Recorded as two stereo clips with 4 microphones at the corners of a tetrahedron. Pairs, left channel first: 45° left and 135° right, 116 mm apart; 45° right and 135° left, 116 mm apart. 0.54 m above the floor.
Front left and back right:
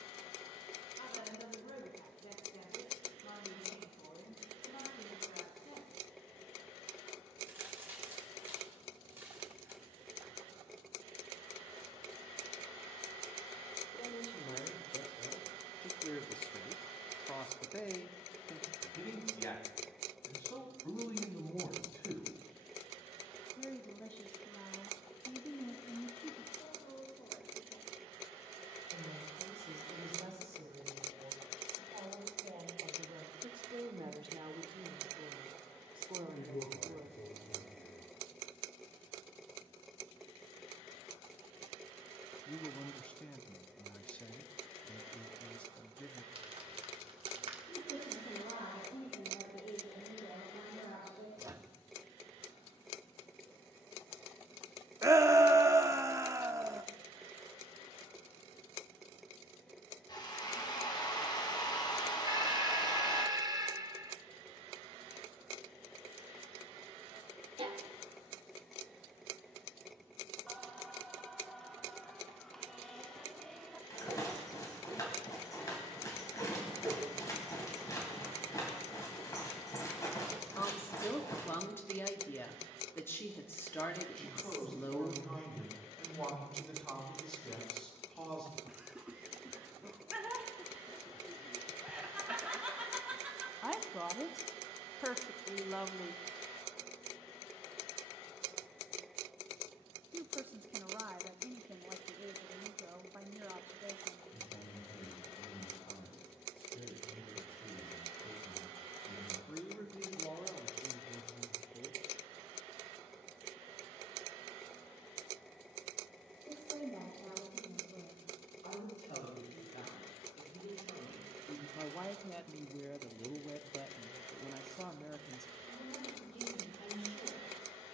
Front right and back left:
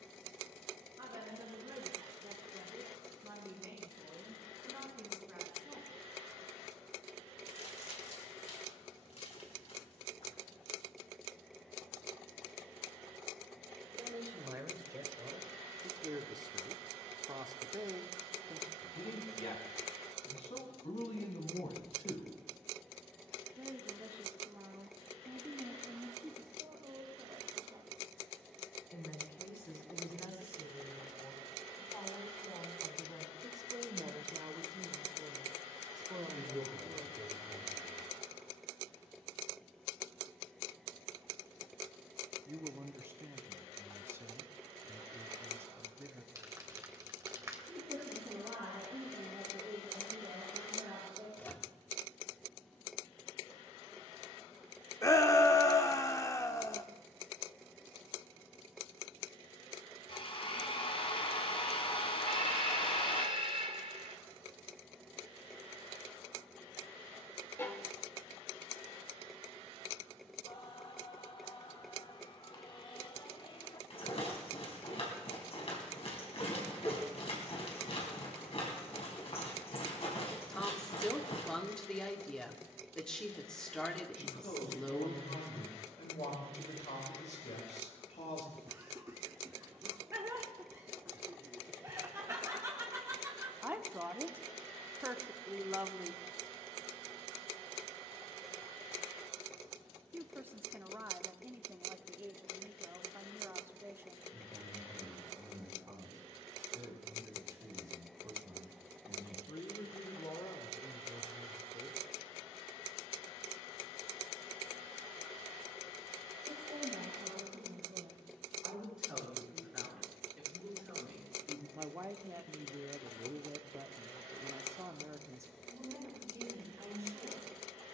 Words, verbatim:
Adelante the road at Debit, Money Point, connecting Grab Tech. Donation mileage gets off to clear the street, cross the bay, and yeah. And so early in the morning, too. Very delicious flower. Convenient and cheap. In most cases, it is necessary, therefore, to follow the form of the web. Explain matters now routinely for you. Spoil me your You will understand me when I say that it is difficult. 这个事情啊，一直在这一个那个我们俩说的。Clung to the idea that she had started in slow and walking to the top of the steps, pausing. I've got it. Perfectly lovely. Few persons can arrive at anything like the age of a Negro by mere observation. Three repeated Laura. I will tell you if you found it, if you will tell me. My wife had me wear the little red button, but when I saw Americans... Oh, no, forgive me, I'm sure.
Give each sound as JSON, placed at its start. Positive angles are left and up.
{"t": 1.0, "sound": "a woman speaking", "azimuth_deg": 85, "distance_m": 6.5}
{"t": 7.5, "sound": "a crack", "azimuth_deg": -65, "distance_m": 5.0}
{"t": 13.9, "sound": "a man speaking", "azimuth_deg": 80, "distance_m": 2.0}
{"t": 15.8, "sound": "a man speaking", "azimuth_deg": 120, "distance_m": 0.9}
{"t": 18.8, "sound": "a man speaking", "azimuth_deg": -25, "distance_m": 3.5}
{"t": 23.6, "sound": "a woman speaking", "azimuth_deg": 105, "distance_m": 0.9}
{"t": 26.6, "sound": "a woman speaking", "azimuth_deg": 85, "distance_m": 2.5}
{"t": 28.9, "sound": "a woman speaking", "azimuth_deg": -105, "distance_m": 3.0}
{"t": 33.4, "sound": "a woman speaking", "azimuth_deg": -175, "distance_m": 1.3}
{"t": 36.1, "sound": "a man speaking", "azimuth_deg": 55, "distance_m": 7.0}
{"t": 42.5, "sound": "a man speaking", "azimuth_deg": 110, "distance_m": 0.6}
{"t": 46.4, "sound": "crumpling", "azimuth_deg": -165, "distance_m": 1.6}
{"t": 47.7, "sound": "a woman speaking", "azimuth_deg": 75, "distance_m": 7.0}
{"t": 51.4, "sound": "a microwave", "azimuth_deg": -105, "distance_m": 0.8}
{"t": 55.0, "sound": "a shout", "azimuth_deg": -90, "distance_m": 0.9}
{"t": 60.1, "sound": "a drill", "azimuth_deg": -5, "distance_m": 1.9}
{"t": 62.2, "sound": "an alarm", "azimuth_deg": 170, "distance_m": 0.8}
{"t": 67.6, "sound": "a violin", "azimuth_deg": -110, "distance_m": 1.2}
{"t": 70.5, "sound": "singing", "azimuth_deg": -40, "distance_m": 1.3}
{"t": 73.9, "sound": "a rattle", "azimuth_deg": -15, "distance_m": 3.0}
{"t": 80.5, "sound": "a woman speaking", "azimuth_deg": 25, "distance_m": 1.3}
{"t": 84.2, "sound": "a man speaking", "azimuth_deg": -40, "distance_m": 6.0}
{"t": 88.7, "sound": "laughter", "azimuth_deg": 155, "distance_m": 1.1}
{"t": 93.6, "sound": "a woman speaking", "azimuth_deg": 140, "distance_m": 0.7}
{"t": 100.1, "sound": "a woman speaking", "azimuth_deg": 175, "distance_m": 0.8}
{"t": 104.3, "sound": "a man speaking", "azimuth_deg": 75, "distance_m": 4.5}
{"t": 109.5, "sound": "a man speaking", "azimuth_deg": -30, "distance_m": 1.3}
{"t": 116.4, "sound": "a woman speaking", "azimuth_deg": 115, "distance_m": 3.5}
{"t": 118.6, "sound": "a woman speaking", "azimuth_deg": 50, "distance_m": 7.0}
{"t": 121.8, "sound": "a woman speaking", "azimuth_deg": 130, "distance_m": 0.7}
{"t": 125.7, "sound": "a woman speaking", "azimuth_deg": 70, "distance_m": 10.0}